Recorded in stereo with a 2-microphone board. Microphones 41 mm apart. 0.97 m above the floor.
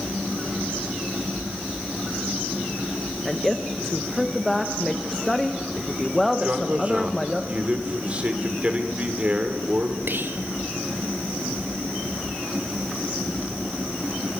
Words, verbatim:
And if to hurt the back make the study, it would be well that some other of my young... Either for the sake of getting the air or...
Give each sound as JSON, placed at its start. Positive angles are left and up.
{"t": 3.2, "sound": "a woman speaking", "side_deg": 5, "distance_m": 1.0}
{"t": 6.4, "sound": "a man speaking", "side_deg": -35, "distance_m": 2.5}
{"t": 10.1, "sound": "whispering", "side_deg": -60, "distance_m": 1.4}